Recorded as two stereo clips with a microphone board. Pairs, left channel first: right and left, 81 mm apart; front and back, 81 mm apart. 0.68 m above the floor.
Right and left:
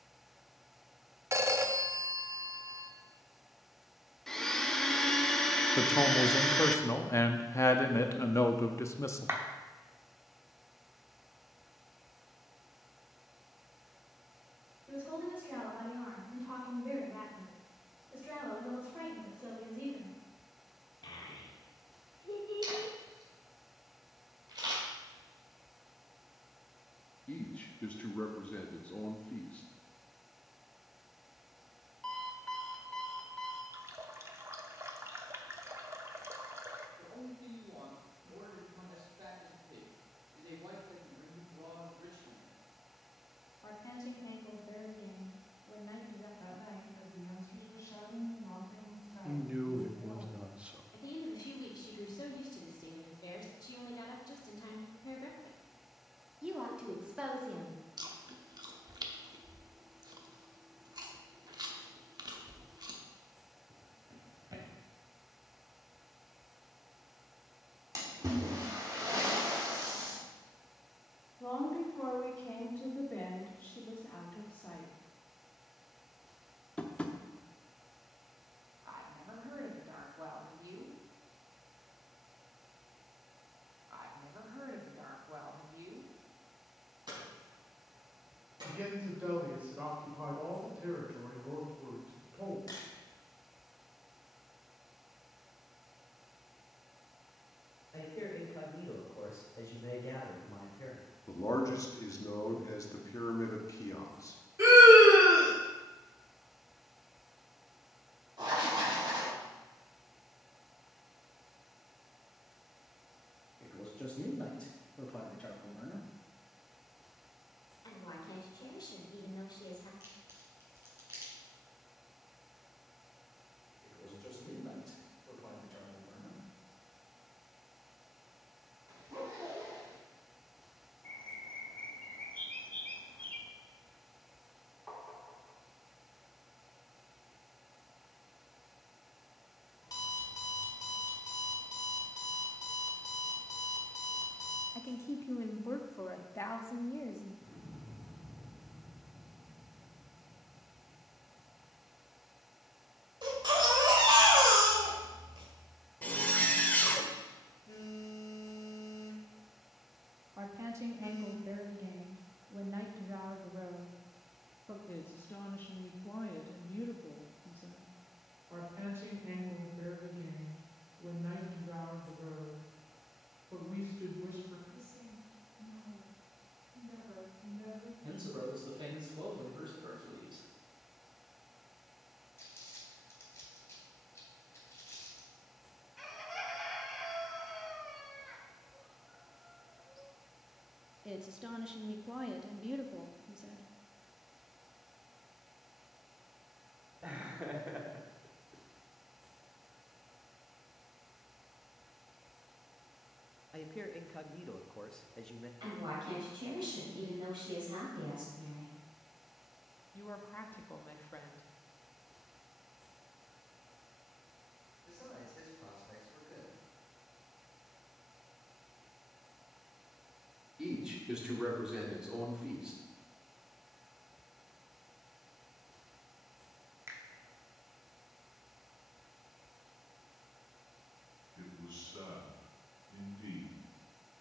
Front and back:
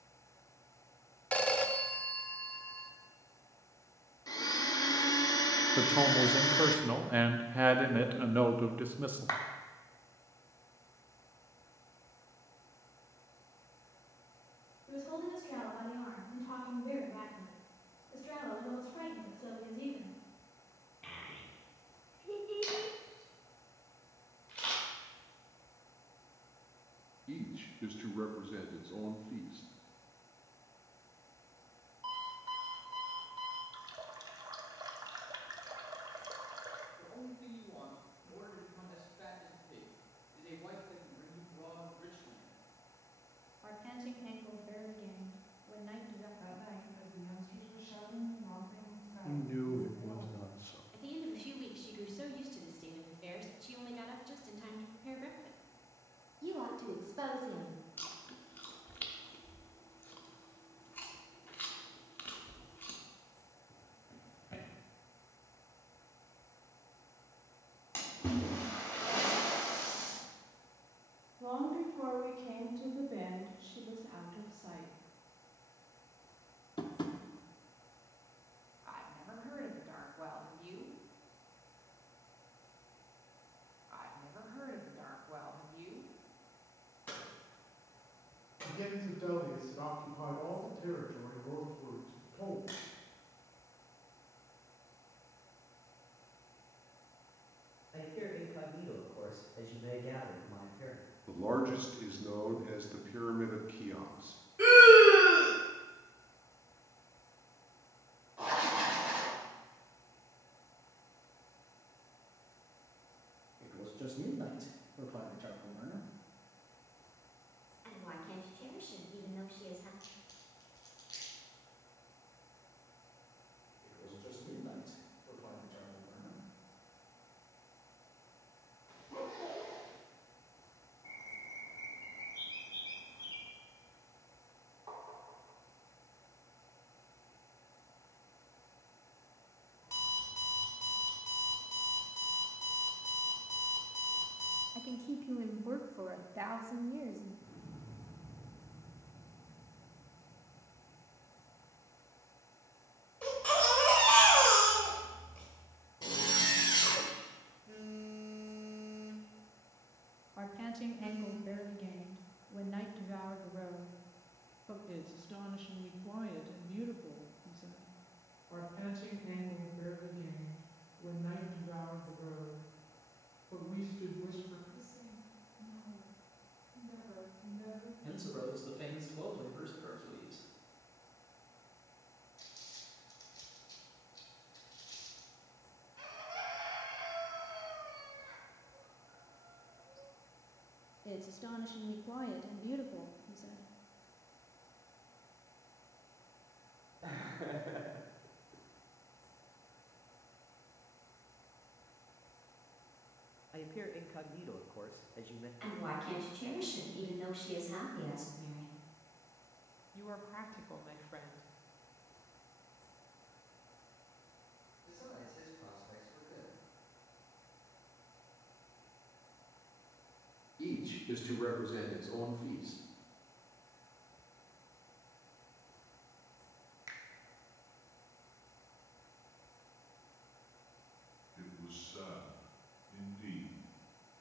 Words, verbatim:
The tone was impersonal and had in it a note of dismissal. He was holding Estralla by the arm and talking very rapidly. Estralla was almost frightened at Sylvia's eagerness. Each is to represent its own feast. The only thing you want in order to become as fat as a pig is a wife that can bring you broad, rich land. Our panting ankles barely gained when night beset that night, as the youngsters were shouting and romping and striving. He knew it was not so. At the end of a few weeks, she grew so used to this state of affairs that she only got up just in time to prepare breakfast. You ought to expose him. Long before we came to the bend, she was out of sight. I've never heard of a dark well, have you? I've never heard of a dark well, have you? The Gens of Delius had occupied all the territory northward to the pole. I appear incognito, of course, as you may gather from my appearance. The largest is known as the Pyramid of Cheops. It was just midnight, replied the charcoal burner. And why can't you cherish her, even though she is ha- It was just midnight, replied the charcoal burner. I can keep you in work for a thousand years. Our panting ankles barely gained when night devoured the road. It's astonishingly quiet and beautiful, he said. Our panting ankles barely gained when night devoured the road. But we stood whispering, listen, no, never, never. Hence arose the famous clove reapers' birth leaves. It's astonishingly quiet and beautiful, he said. I appear incognito, of course, as you may. And why can't you cherish her, even though she is half the Astroneering? You are practical, my friend. Besides, his prospects were good. Each is to represent its own feast. It was sad, indeed.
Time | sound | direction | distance
1.3 | a phone ringing | 65° left | 0.5 m
4.3 | a blender | 5° right | 0.5 m
5.8 | a man speaking | 120° right | 0.6 m
9.3 | a clap | 40° left | 1.0 m
14.9 | a woman speaking | 20° left | 3 m
21.0 | a child speaking | 80° right | 1.4 m
22.6 | a camera shutter | 75° left | 2.5 m
27.3 | a man speaking | 135° right | 0.6 m
32.0 | an alarm clock | 170° right | 1.1 m
33.7 | a running tap | 145° left | 0.7 m
37.0 | a man speaking | 70° left | 1.8 m
43.6 | a woman speaking | 105° right | 1.5 m
46.4 | a woman speaking | 40° right | 3 m
49.2 | a man speaking | 25° left | 0.7 m
50.9 | a woman speaking | 95° right | 1.7 m
56.4 | a woman speaking | 165° left | 1.4 m
58.0 | chewing | 65° left | 0.9 m
63.7 | a drawer | 50° left | 1.5 m
68.0 | a splash | 55° left | 2.0 m
71.4 | a woman speaking | 155° right | 1.3 m
76.8 | tapping | 15° right | 0.6 m
78.8 | a woman speaking | 115° left | 1.5 m
83.9 | a woman speaking | 135° left | 1.4 m
87.1 | hammering | 70° left | 4 m
88.6 | a man speaking | 20° left | 2.5 m
92.7 | a camera shutter | 50° right | 1.9 m
97.9 | a man speaking | 40° right | 2.5 m
101.3 | a man speaking | 115° right | 1.1 m
104.6 | a scream | 125° left | 1.7 m
108.4 | writing | 105° left | 3.5 m
113.6 | a man speaking | 165° right | 1.0 m
117.8 | a woman speaking | 65° right | 2 m
120.0 | a crack | 35° left | 2.5 m
123.8 | a man speaking | straight ahead | 3.5 m
128.9 | a zipper | 45° left | 3 m
131.0 | a bird | 20° right | 0.9 m
134.9 | tapping | straight behind | 1.5 m
139.8 | an alarm clock | 50° right | 1.2 m
144.8 | a woman speaking | 140° right | 0.8 m
147.4 | an explosion | 65° left | 3.5 m
153.2 | a baby crying | 75° left | 1.6 m
156.0 | a zipper | 20° right | 0.7 m
157.7 | a phone buzzing | 130° right | 0.9 m
160.4 | a woman speaking | 85° left | 1.1 m
164.9 | a woman speaking | 105° right | 0.7 m
168.5 | a woman speaking | 35° left | 2.5 m
174.7 | a woman speaking | 145° left | 3.5 m
178.0 | a man speaking | 85° left | 3.5 m
182.4 | crumpling | 30° right | 2.5 m
186.0 | a bird | straight behind | 0.6 m
191.1 | a woman speaking | 15° left | 0.7 m
197.0 | laughter | 165° left | 1.2 m
203.5 | a man speaking | 10° right | 0.6 m
205.6 | a woman speaking | 90° left | 3.5 m
209.9 | a woman speaking | 40° right | 0.7 m
214.8 | a man speaking | 5° right | 4.5 m
220.6 | a man speaking | 10° left | 1.9 m
226.9 | a finger snap | 140° left | 1.2 m
231.3 | a man speaking | 80° left | 4 m